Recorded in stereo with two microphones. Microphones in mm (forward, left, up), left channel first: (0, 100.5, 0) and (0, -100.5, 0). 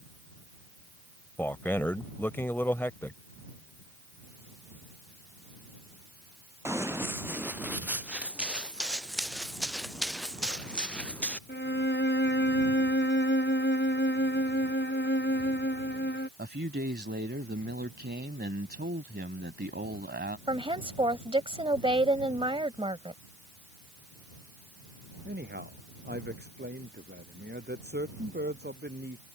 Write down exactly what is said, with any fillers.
Falk entered, looking a little hectic. A few days later, the miller came and told him that the old owl... From henceforth, Dixon obeyed and admired Margaret. Anyhow, I've explained to Vladimir that certain birds are beneath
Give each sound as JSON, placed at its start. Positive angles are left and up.
{"t": 1.4, "sound": "a man speaking", "side_deg": 10}
{"t": 6.7, "sound": "running footsteps", "side_deg": -10}
{"t": 11.5, "sound": "a violin", "side_deg": 65}
{"t": 16.4, "sound": "a man speaking", "side_deg": -60}
{"t": 20.5, "sound": "a woman speaking", "side_deg": -25}
{"t": 25.2, "sound": "a man speaking", "side_deg": -55}